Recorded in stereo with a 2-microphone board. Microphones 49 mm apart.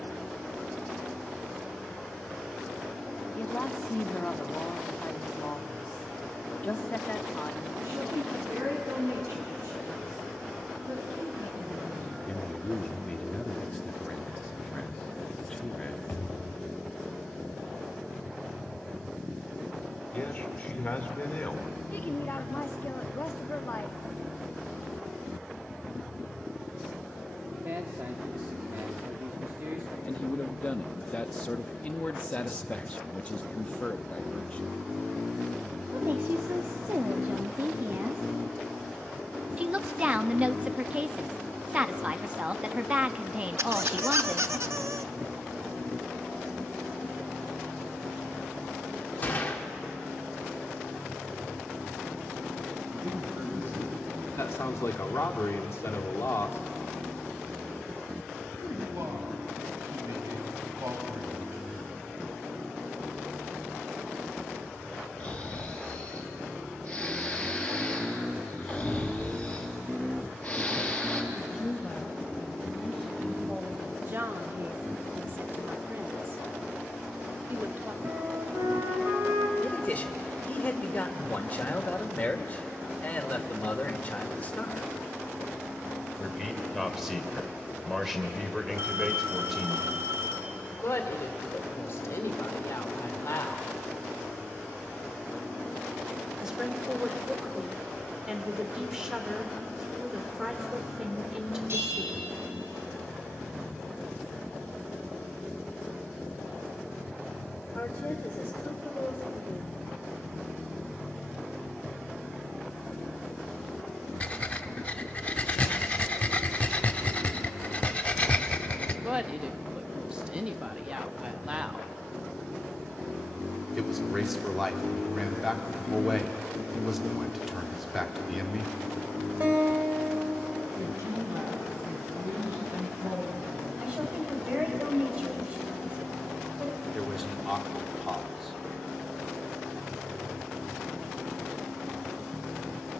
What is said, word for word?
It last seen her on the lawn behind the walls. Just at that time, she'll keep a very donation of shepherds. In the room made another excellent breakfast address, which he read. Yes, she has been ill. You can eat out of my skillet the rest of her life. Mad scientists and these mysterious... And he would have done it with that sort of inward satisfaction which is conferred by virtue. What makes you so still, Jonesy? He asked. She looked down the notes of her cases, satisfied herself that her bag contained all she wanted. That sounds like a robbery instead of a loss. You are. John here, said to my friends. He looked puzzled. In addition, he had begotten one child out of marriage and left the mother and child to starve. Repeat, top secret. Martian fever incubates fourteen. But it didn't put most anybody out right loud. I sprang forward quickly, and with a deep shudder, threw the frightful thing into the sea. Our tent is as comfortable as can be. But it didn't put most anybody out right loud. It was a race for life. He ran back the whole way. He wasn't going to turn his back to the enemy. I shall think her very ill nature if she does. But if there was an awkward pause.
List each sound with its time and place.
3.4 s a woman speaking: 35° left (ahead or behind), 1.0 m
7.8 s a woman speaking: 70° right (ahead or behind), 6.5 m
12.3 s a man speaking: 15° left (ahead or behind), 1.4 m
16.1 s a thud: 45° left (ahead or behind), 3.5 m
20.1 s a man speaking: 30° left (ahead or behind), 2 m
21.9 s a woman speaking: 40° left (ahead or behind), 1.2 m
27.5 s a man speaking: 55° right (ahead or behind), 1.1 m
30.1 s a man speaking: 25° left (ahead or behind), 0.6 m
35.9 s a woman speaking: 45° right (ahead or behind), 1.0 m
39.6 s a woman speaking: 25° right (ahead or behind), 0.6 m
43.6 s a squeak: 65° right (ahead or behind), 0.5 m
49.2 s a gunshot: 35° left (ahead or behind), 1.8 m
52.9 s a man speaking: 55° right (ahead or behind), 8 m
54.4 s a man speaking: 60° left (ahead or behind), 1.8 m
58.6 s a man speaking: 75° right (ahead or behind), 3.5 m
65.2 s snoring: 15° left (ahead or behind), 2.5 m
71.3 s a woman speaking: 5° left (ahead or behind), 3 m
74.1 s a woman speaking: 45° right (ahead or behind), 1.2 m
78.0 s a flute: 80° right, 3 m
79.6 s a man speaking: 30° left (ahead or behind), 1.9 m
86.2 s a man speaking: 10° right (ahead or behind), 2.5 m
88.8 s a phone ringing: 60° right (ahead or behind), 1.7 m
90.8 s a woman speaking: 60° left (ahead or behind), 2.5 m
96.4 s a woman speaking: 10° right (ahead or behind), 2.5 m
101.7 s a bell: 55° right (ahead or behind), 3.5 m
107.7 s a woman speaking: 35° left (ahead or behind), 2 m
114.2 s breathing: 30° left (ahead or behind), 0.9 m
119.0 s a woman speaking: 20° right (ahead or behind), 0.7 m
123.8 s a man speaking: 5° right (ahead or behind), 2.0 m
129.4 s a guitar: 35° right (ahead or behind), 2.5 m
130.8 s a woman speaking: 75° right (ahead or behind), 7 m
133.8 s a woman speaking: 25° right (ahead or behind), 4 m
136.9 s a man speaking: 10° right (ahead or behind), 2 m